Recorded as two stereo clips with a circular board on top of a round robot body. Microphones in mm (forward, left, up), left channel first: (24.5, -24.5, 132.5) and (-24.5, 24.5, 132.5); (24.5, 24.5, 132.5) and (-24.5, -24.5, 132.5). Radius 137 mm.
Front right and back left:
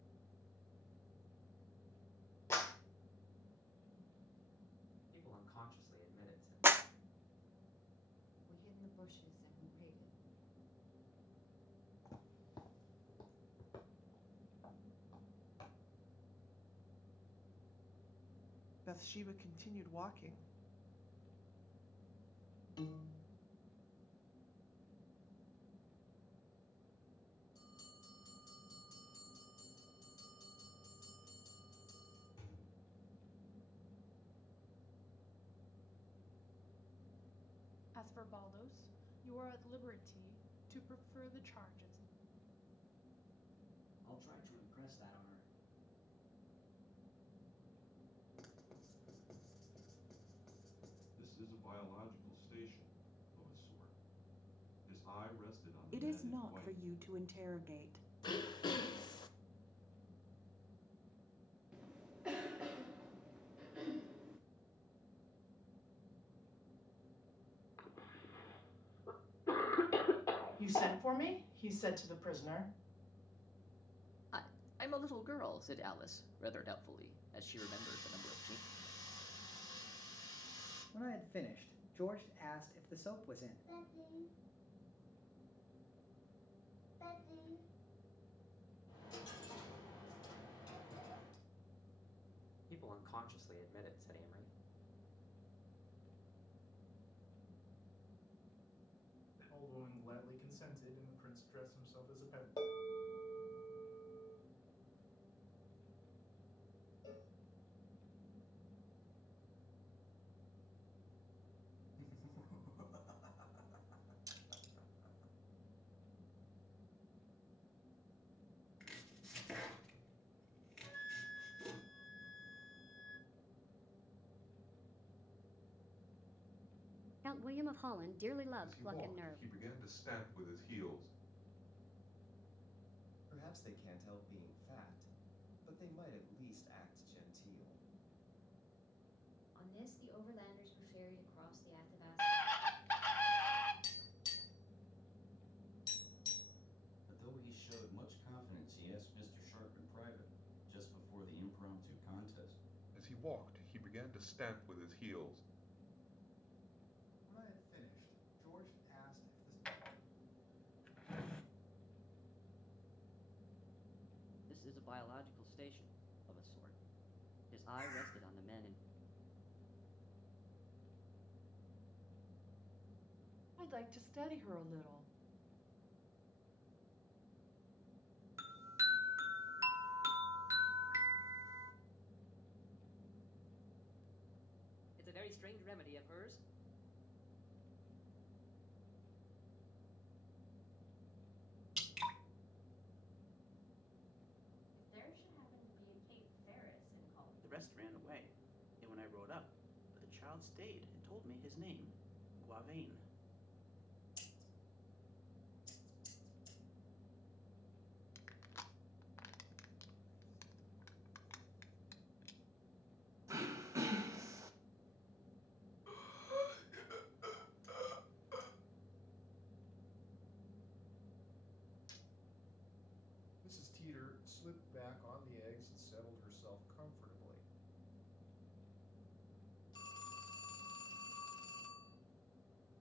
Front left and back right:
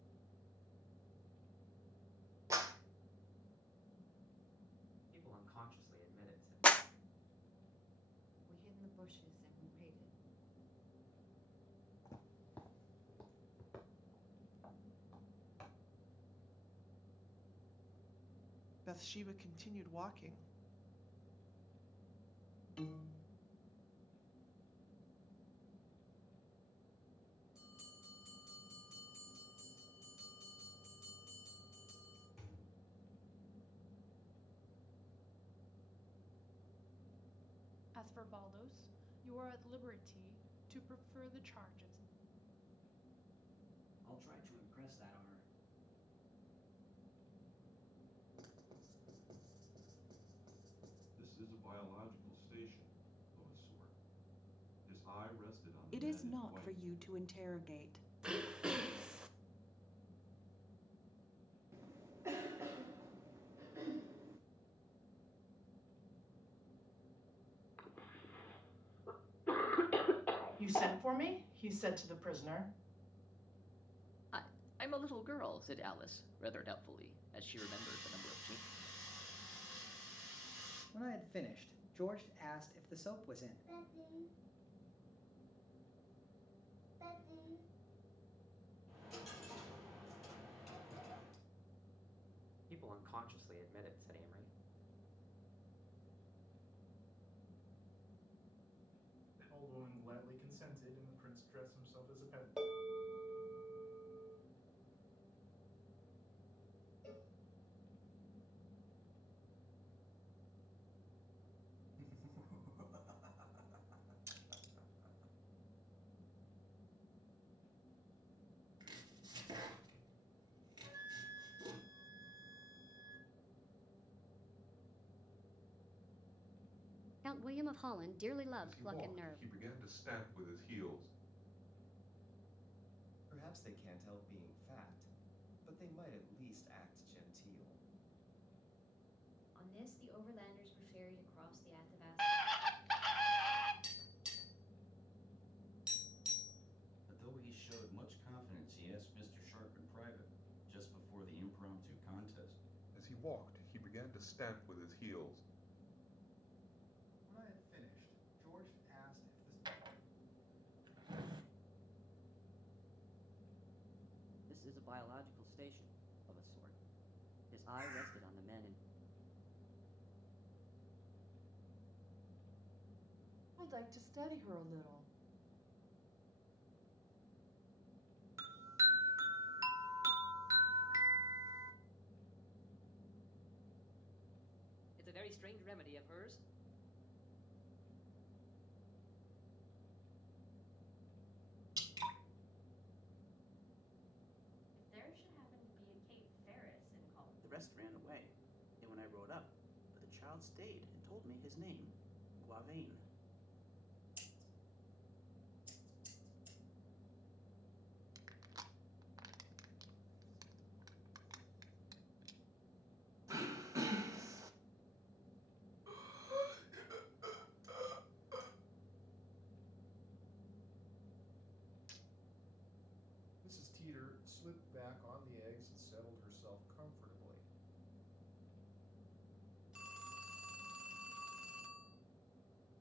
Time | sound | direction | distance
2.5 | a clap | 95° right | 2.5 m
5.1 | a man speaking | 65° right | 6 m
6.6 | a clap | 105° left | 1.0 m
8.5 | a woman speaking | 60° right | 2.5 m
12.1 | footsteps | straight ahead | 0.6 m
18.9 | a woman speaking | 45° right | 1.0 m
22.8 | a piano | 35° right | 0.7 m
27.6 | a bell | 55° right | 7 m
32.4 | a thud | 45° right | 3 m
37.9 | a woman speaking | 60° right | 1.4 m
44.0 | a man speaking | 45° right | 6 m
48.4 | writing | 130° right | 2.0 m
51.2 | a man speaking | 80° right | 4.5 m
55.9 | a woman speaking | 120° left | 1.2 m
58.2 | throat clearing | 60° right | 0.6 m
61.7 | a cough | 155° right | 1.3 m
67.8 | a cough | 20° right | 1.5 m
70.6 | a woman speaking | 60° right | 3 m
74.3 | a man speaking | 20° right | 1.1 m
77.6 | sawing | 40° right | 6 m
80.9 | a man speaking | 30° right | 1.3 m
83.7 | a child speaking | 30° right | 5 m
87.0 | a child speaking | 95° right | 2 m
88.9 | a dropped coin | 45° right | 4.5 m
92.7 | a man speaking | 70° right | 1.6 m
99.4 | a man speaking | 70° right | 5 m
102.6 | a bell | 55° right | 3 m
107.0 | a cowbell | 40° right | 5.5 m
112.0 | laughter | 80° right | 4.5 m
114.3 | crushing | 170° left | 1.3 m
118.8 | chopping | 130° right | 2.5 m
120.8 | a flute | 100° right | 2.5 m
127.2 | a woman speaking | 160° left | 0.8 m
128.6 | a man speaking | 65° right | 3.5 m
133.3 | a man speaking | 35° right | 4 m
139.6 | a woman speaking | 35° right | 3 m
142.2 | a scream | 40° right | 1.4 m
143.8 | tapping | 60° right | 4.5 m
147.1 | a man speaking | 30° right | 4.5 m
152.9 | a man speaking | 65° left | 1.1 m
157.3 | a man speaking | 70° right | 5.5 m
159.7 | a drawer | 125° right | 0.9 m
164.5 | a man speaking | 105° right | 1.0 m
167.8 | a bird | 75° right | 3.5 m
173.6 | a woman speaking | 150° right | 1.8 m
178.4 | a chime | straight behind | 1.6 m
185.0 | a man speaking | 15° right | 1.6 m
191.8 | dripping | 140° right | 2.5 m
194.8 | a woman speaking | 50° right | 4 m
197.4 | a man speaking | 165° right | 2.0 m
204.2 | scissors | 70° right | 3 m
208.2 | crushing | 100° right | 0.5 m
213.3 | throat clearing | straight behind | 1.0 m
215.9 | breathing | 95° right | 3 m
221.9 | breaking glass | 35° right | 6.5 m
223.4 | a man speaking | 90° right | 3.5 m
229.7 | a phone ringing | 60° right | 1.9 m